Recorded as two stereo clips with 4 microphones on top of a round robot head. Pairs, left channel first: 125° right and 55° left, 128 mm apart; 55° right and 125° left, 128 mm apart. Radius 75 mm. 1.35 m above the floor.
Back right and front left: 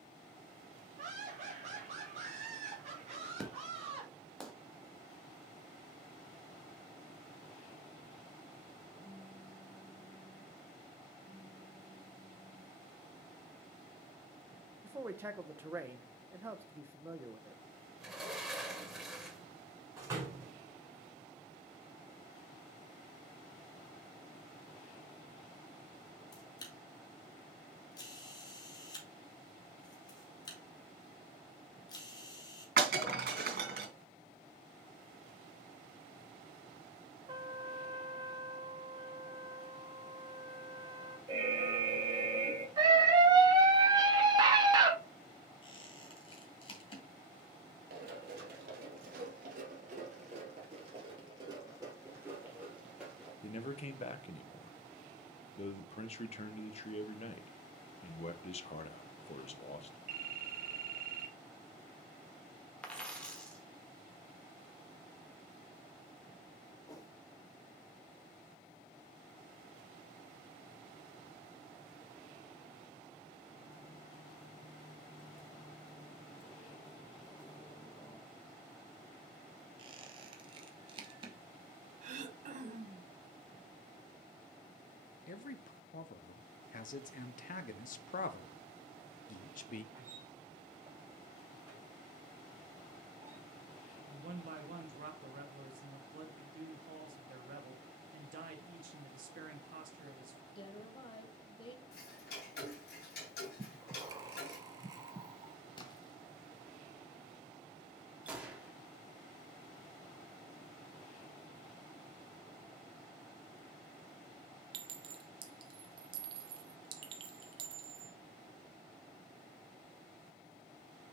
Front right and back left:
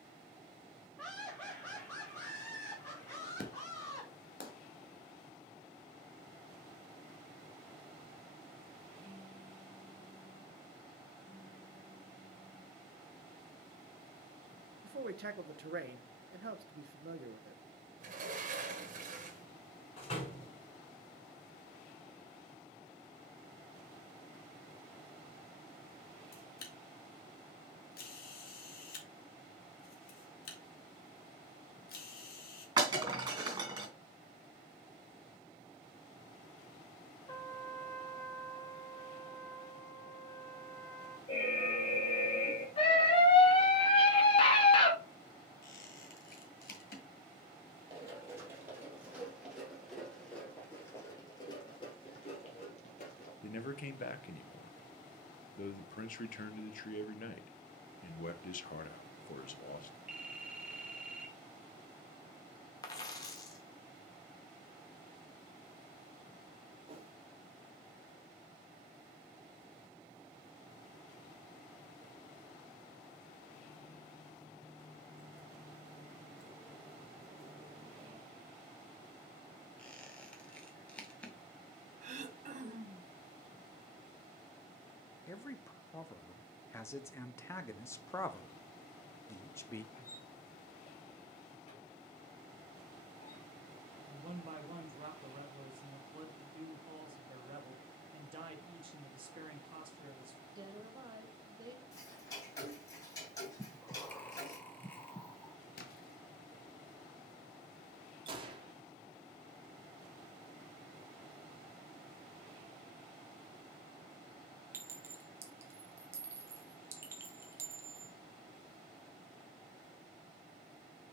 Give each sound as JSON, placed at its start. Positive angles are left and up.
{"t": 1.0, "sound": "laughter", "azimuth_deg": 30, "distance_m": 1.3}
{"t": 3.4, "sound": "an explosion", "azimuth_deg": -40, "distance_m": 1.1}
{"t": 9.0, "sound": "a phone buzzing", "azimuth_deg": -10, "distance_m": 3.5}
{"t": 14.8, "sound": "a man speaking", "azimuth_deg": 130, "distance_m": 0.8}
{"t": 18.0, "sound": "a sliding door", "azimuth_deg": 145, "distance_m": 1.6}
{"t": 20.0, "sound": "a door slam", "azimuth_deg": -10, "distance_m": 3.5}
{"t": 26.3, "sound": "a camera shutter", "azimuth_deg": -65, "distance_m": 2.0}
{"t": 32.8, "sound": "breaking glass", "azimuth_deg": 65, "distance_m": 3.0}
{"t": 37.3, "sound": "a trumpet", "azimuth_deg": 5, "distance_m": 1.4}
{"t": 41.3, "sound": "an alarm", "azimuth_deg": 0, "distance_m": 2.5}
{"t": 42.8, "sound": "a scream", "azimuth_deg": -5, "distance_m": 2.5}
{"t": 45.6, "sound": "a squeak", "azimuth_deg": -75, "distance_m": 3.0}
{"t": 47.9, "sound": "running footsteps", "azimuth_deg": 60, "distance_m": 2.5}
{"t": 53.4, "sound": "a man speaking", "azimuth_deg": -80, "distance_m": 0.8}
{"t": 60.1, "sound": "a phone ringing", "azimuth_deg": 40, "distance_m": 1.7}
{"t": 62.8, "sound": "a dropped coin", "azimuth_deg": -55, "distance_m": 1.0}
{"t": 66.9, "sound": "a whoosh", "azimuth_deg": 170, "distance_m": 0.8}
{"t": 73.5, "sound": "footsteps", "azimuth_deg": -110, "distance_m": 3.0}
{"t": 79.8, "sound": "a squeak", "azimuth_deg": 20, "distance_m": 0.9}
{"t": 82.0, "sound": "throat clearing", "azimuth_deg": 90, "distance_m": 0.9}
{"t": 85.3, "sound": "a man speaking", "azimuth_deg": -125, "distance_m": 0.8}
{"t": 89.9, "sound": "a squeak", "azimuth_deg": -10, "distance_m": 4.0}
{"t": 94.1, "sound": "a man speaking", "azimuth_deg": 75, "distance_m": 1.0}
{"t": 100.5, "sound": "a woman speaking", "azimuth_deg": -175, "distance_m": 1.1}
{"t": 101.9, "sound": "ticking", "azimuth_deg": -120, "distance_m": 3.0}
{"t": 103.6, "sound": "breathing", "azimuth_deg": 15, "distance_m": 0.6}
{"t": 105.8, "sound": "a splash", "azimuth_deg": -65, "distance_m": 1.2}
{"t": 108.3, "sound": "a gunshot", "azimuth_deg": 130, "distance_m": 0.9}
{"t": 114.7, "sound": "a clink", "azimuth_deg": 65, "distance_m": 0.7}